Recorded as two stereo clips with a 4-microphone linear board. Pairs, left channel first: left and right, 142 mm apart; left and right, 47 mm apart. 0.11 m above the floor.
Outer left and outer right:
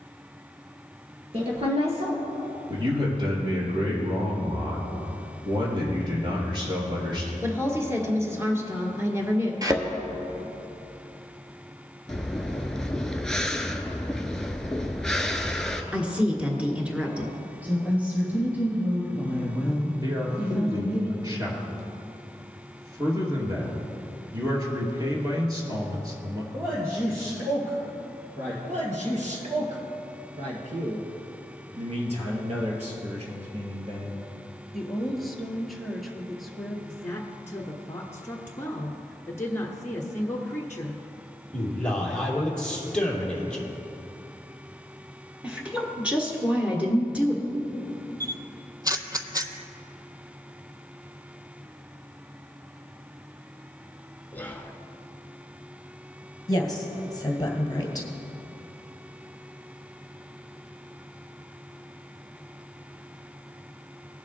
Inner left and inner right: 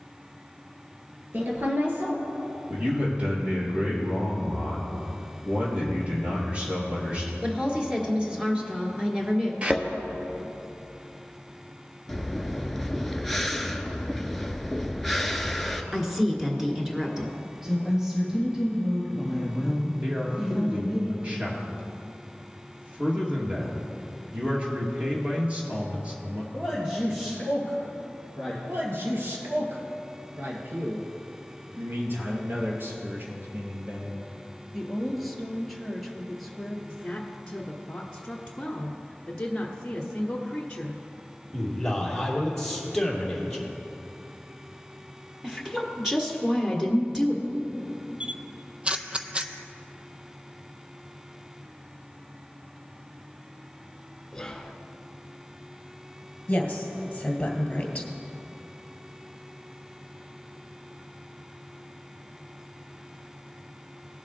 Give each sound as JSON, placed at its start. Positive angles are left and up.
{"t": 1.3, "sound": "a woman speaking", "side_deg": -45, "distance_m": 1.8}
{"t": 2.7, "sound": "a man speaking", "side_deg": -35, "distance_m": 3.5}
{"t": 7.4, "sound": "a woman speaking", "side_deg": -20, "distance_m": 1.9}
{"t": 9.6, "sound": "a thud", "side_deg": -25, "distance_m": 1.0}
{"t": 12.1, "sound": "breathing", "side_deg": 5, "distance_m": 0.7}
{"t": 15.9, "sound": "a woman speaking", "side_deg": -5, "distance_m": 1.6}
{"t": 17.6, "sound": "a woman speaking", "side_deg": -10, "distance_m": 3.5}
{"t": 20.0, "sound": "a man speaking", "side_deg": -25, "distance_m": 2.0}
{"t": 26.5, "sound": "a man speaking", "side_deg": -20, "distance_m": 2.5}
{"t": 28.6, "sound": "a man speaking", "side_deg": -55, "distance_m": 2.0}
{"t": 31.7, "sound": "a man speaking", "side_deg": -50, "distance_m": 2.5}
{"t": 34.7, "sound": "a woman speaking", "side_deg": 0, "distance_m": 1.7}
{"t": 36.9, "sound": "a woman speaking", "side_deg": 20, "distance_m": 1.1}
{"t": 41.5, "sound": "a man speaking", "side_deg": 5, "distance_m": 2.5}
{"t": 45.4, "sound": "a woman speaking", "side_deg": -5, "distance_m": 1.5}
{"t": 48.2, "sound": "a camera shutter", "side_deg": -25, "distance_m": 0.5}
{"t": 54.3, "sound": "whispering", "side_deg": 15, "distance_m": 1.1}
{"t": 56.5, "sound": "a woman speaking", "side_deg": 30, "distance_m": 1.9}